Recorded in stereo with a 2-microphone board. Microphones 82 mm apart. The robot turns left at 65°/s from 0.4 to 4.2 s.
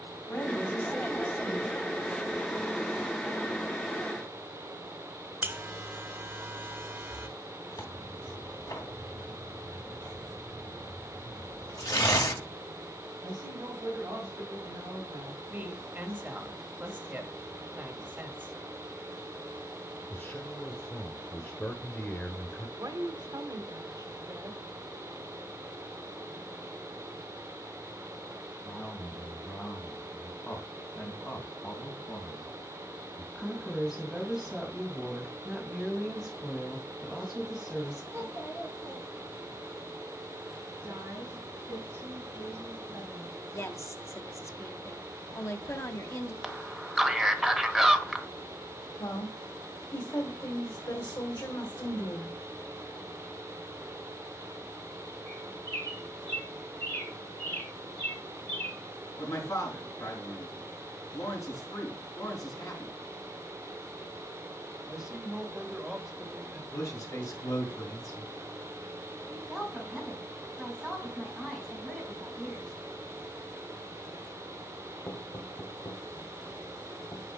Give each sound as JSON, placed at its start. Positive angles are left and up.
{"t": 0.3, "sound": "a woman speaking", "side_deg": 30, "distance_m": 1.0}
{"t": 5.4, "sound": "a buzzer", "side_deg": -25, "distance_m": 1.1}
{"t": 7.8, "sound": "tearing paper", "side_deg": 50, "distance_m": 1.8}
{"t": 13.2, "sound": "a man speaking", "side_deg": -40, "distance_m": 3.0}
{"t": 15.5, "sound": "a woman speaking", "side_deg": -20, "distance_m": 1.7}
{"t": 20.1, "sound": "a man speaking", "side_deg": 25, "distance_m": 1.5}
{"t": 22.8, "sound": "a woman speaking", "side_deg": -45, "distance_m": 1.3}
{"t": 28.6, "sound": "a man speaking", "side_deg": 20, "distance_m": 2.0}
{"t": 33.4, "sound": "a woman speaking", "side_deg": 0, "distance_m": 2.5}
{"t": 38.1, "sound": "a child speaking", "side_deg": -30, "distance_m": 3.0}
{"t": 40.8, "sound": "a woman speaking", "side_deg": -20, "distance_m": 5.5}
{"t": 43.5, "sound": "a woman speaking", "side_deg": 35, "distance_m": 1.0}
{"t": 46.4, "sound": "a man speaking", "side_deg": 0, "distance_m": 1.2}
{"t": 49.0, "sound": "a woman speaking", "side_deg": 50, "distance_m": 1.8}
{"t": 55.3, "sound": "a bird", "side_deg": 25, "distance_m": 4.5}
{"t": 59.2, "sound": "a man speaking", "side_deg": 45, "distance_m": 3.5}
{"t": 64.9, "sound": "a man speaking", "side_deg": -5, "distance_m": 1.7}
{"t": 66.7, "sound": "a man speaking", "side_deg": 40, "distance_m": 3.0}
{"t": 69.3, "sound": "a woman speaking", "side_deg": 0, "distance_m": 3.5}
{"t": 75.1, "sound": "knocking", "side_deg": 40, "distance_m": 1.0}